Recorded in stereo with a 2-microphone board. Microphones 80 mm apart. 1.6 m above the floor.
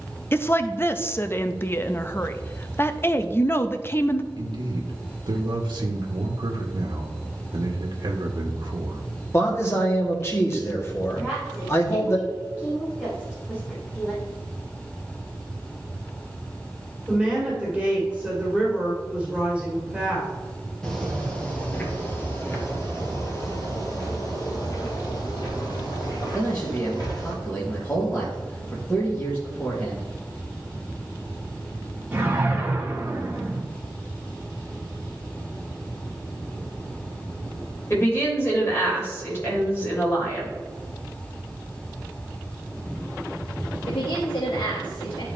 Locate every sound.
0.3 s a woman speaking: 30° left (ahead or behind), 0.5 m
4.4 s a man speaking: 70° right (ahead or behind), 1.2 m
9.3 s a man speaking: 35° left (ahead or behind), 1.6 m
11.2 s a woman speaking: 30° left (ahead or behind), 3.5 m
17.1 s a woman speaking: 5° left (ahead or behind), 2.5 m
20.8 s footsteps: 5° left (ahead or behind), 1.7 m; by 27.3 s 55° left (ahead or behind), 3.5 m
26.3 s a man speaking: 20° left (ahead or behind), 1.6 m
32.1 s a whoosh: 30° right (ahead or behind), 1.2 m
37.9 s a woman speaking: 35° left (ahead or behind), 3 m
43.9 s a woman speaking: 85° left, 1.3 m